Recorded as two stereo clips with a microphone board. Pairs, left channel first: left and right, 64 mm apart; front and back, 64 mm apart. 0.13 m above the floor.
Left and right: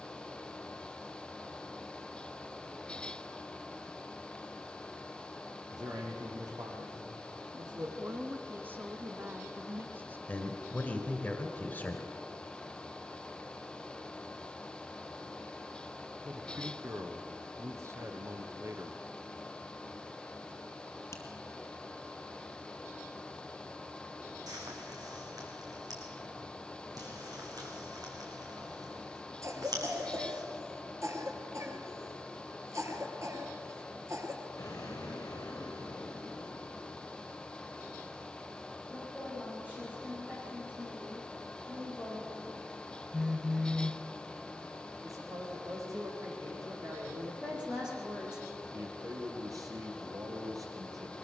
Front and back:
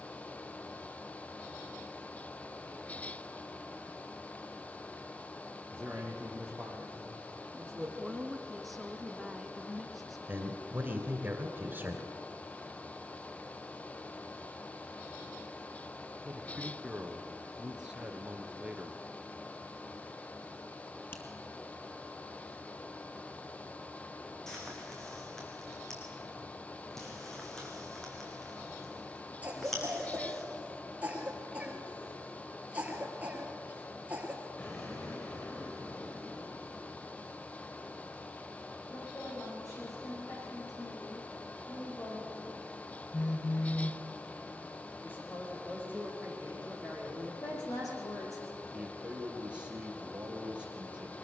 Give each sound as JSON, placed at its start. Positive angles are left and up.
{"t": 5.7, "sound": "a man speaking", "azimuth_deg": -75, "distance_m": 4.0}
{"t": 8.0, "sound": "a woman speaking", "azimuth_deg": -90, "distance_m": 1.2}
{"t": 10.3, "sound": "a man speaking", "azimuth_deg": 140, "distance_m": 2.0}
{"t": 16.2, "sound": "a man speaking", "azimuth_deg": -105, "distance_m": 1.6}
{"t": 21.1, "sound": "a finger snap", "azimuth_deg": 55, "distance_m": 2.5}
{"t": 24.5, "sound": "frying", "azimuth_deg": -85, "distance_m": 3.0}
{"t": 29.4, "sound": "a cough", "azimuth_deg": -115, "distance_m": 3.5}
{"t": 34.6, "sound": "an explosion", "azimuth_deg": 55, "distance_m": 4.5}
{"t": 38.9, "sound": "a woman speaking", "azimuth_deg": -25, "distance_m": 9.5}
{"t": 43.1, "sound": "a phone buzzing", "azimuth_deg": 10, "distance_m": 1.2}
{"t": 45.0, "sound": "a man speaking", "azimuth_deg": -60, "distance_m": 5.5}
{"t": 47.4, "sound": "a woman speaking", "azimuth_deg": -15, "distance_m": 6.0}
{"t": 48.7, "sound": "a man speaking", "azimuth_deg": -110, "distance_m": 4.0}